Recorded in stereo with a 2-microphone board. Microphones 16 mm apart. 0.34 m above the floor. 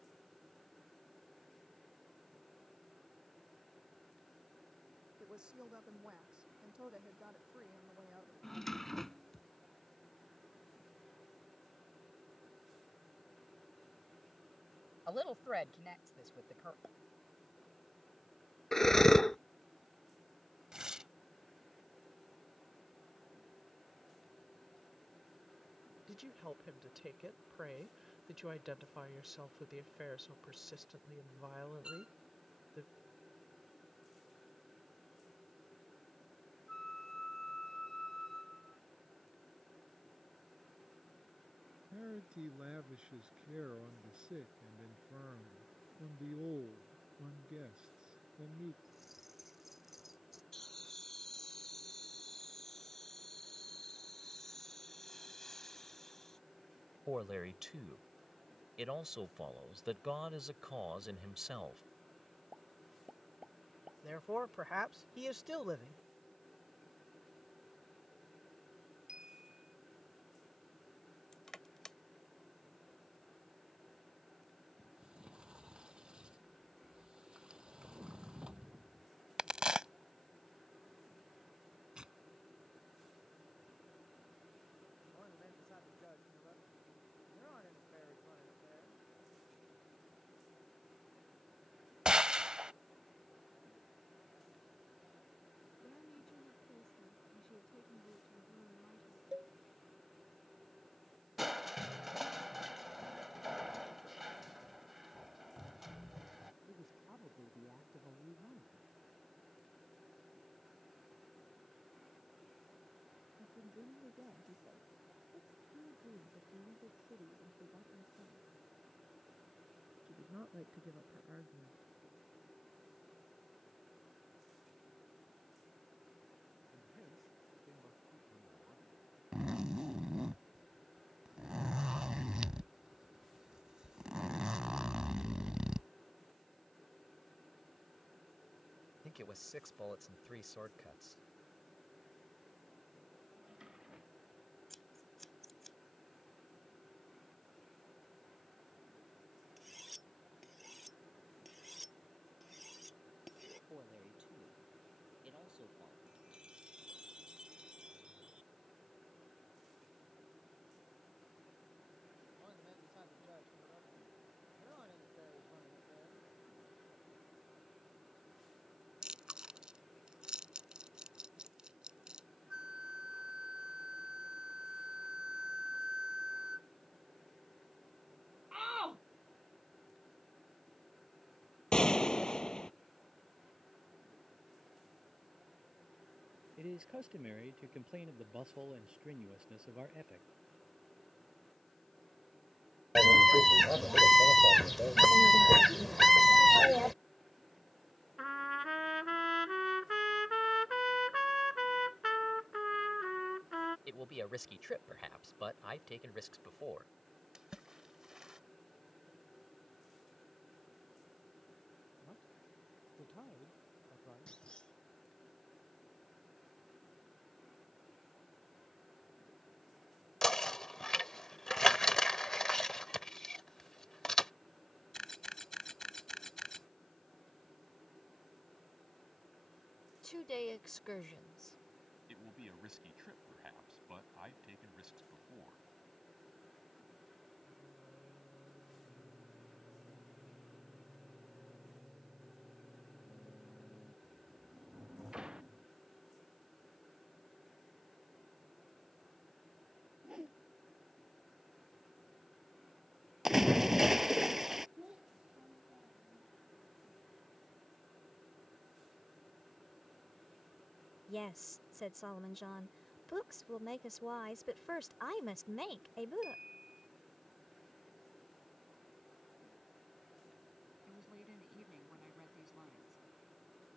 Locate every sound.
5.2 s a woman speaking: 70° right (ahead or behind)
8.4 s a drawer: 20° left (ahead or behind)
15.1 s a woman speaking: centre (ahead or behind)
16.8 s a pop: 5° left (ahead or behind)
18.7 s breathing: 30° left (ahead or behind)
20.7 s tearing paper: 45° right (ahead or behind)
26.1 s a woman speaking: 20° right (ahead or behind)
31.8 s a violin: 75° right (ahead or behind)
36.7 s a flute: 35° left (ahead or behind)
41.9 s a man speaking: 70° right (ahead or behind)
48.9 s keys jangling: 15° right (ahead or behind)
50.5 s laughter: 35° left (ahead or behind)
57.1 s a man speaking: 25° right (ahead or behind)
62.5 s a pop: 65° right (ahead or behind)
64.0 s a man speaking: 25° right (ahead or behind)
69.1 s a clink: 55° right (ahead or behind)
71.3 s crushing: 40° left (ahead or behind)
74.8 s a sliding door: 80° right
79.4 s a crack: 60° right (ahead or behind)
82.0 s tearing paper: 60° right (ahead or behind)
85.1 s a man speaking: 55° left (ahead or behind)
92.0 s a gunshot: 70° right (ahead or behind)
95.8 s a woman speaking: 45° left (ahead or behind)
99.3 s a cowbell: 60° right (ahead or behind)
101.4 s crushing: 20° right (ahead or behind)
106.7 s a woman speaking: centre (ahead or behind)
113.4 s a woman speaking: 45° right (ahead or behind)
120.0 s a woman speaking: 70° right (ahead or behind)
126.7 s a man speaking: centre (ahead or behind)
129.3 s a zipper: 55° right (ahead or behind)
139.0 s a man speaking: 5° left (ahead or behind)
143.4 s a drawer: 40° right (ahead or behind)
144.7 s scissors: 10° left (ahead or behind)
149.6 s cutlery clinking: 5° left (ahead or behind)
153.7 s a man speaking: 75° right (ahead or behind)
156.1 s a chime: 65° right (ahead or behind)
162.4 s a man speaking: 50° right (ahead or behind)
169.0 s chewing: 65° right (ahead or behind)
172.5 s a flute: 60° right (ahead or behind)
178.5 s a shout: 45° right (ahead or behind)
181.7 s a gunshot: 65° left (ahead or behind)
186.6 s a man speaking: 65° right (ahead or behind)
192.9 s a scream: 5° left (ahead or behind)
198.2 s a trumpet: 15° right (ahead or behind)
203.9 s a man speaking: 5° left (ahead or behind)
207.3 s a splash: 45° right (ahead or behind)
212.0 s a man speaking: 70° left (ahead or behind)
214.3 s a clunk: 80° left
220.2 s knocking: 35° left (ahead or behind)
224.9 s a camera shutter: 35° left (ahead or behind)
230.0 s a woman speaking: 25° left (ahead or behind)
232.1 s a man speaking: 45° right (ahead or behind)
237.5 s singing: 15° left (ahead or behind)
244.0 s a sliding door: 65° right (ahead or behind)
250.0 s a whoosh: 55° right (ahead or behind)
253.2 s a splash: 25° right (ahead or behind)
254.8 s a child speaking: 85° right
261.1 s a woman speaking: 5° left (ahead or behind)
266.2 s a clink: 40° right (ahead or behind)
270.9 s a woman speaking: 20° right (ahead or behind)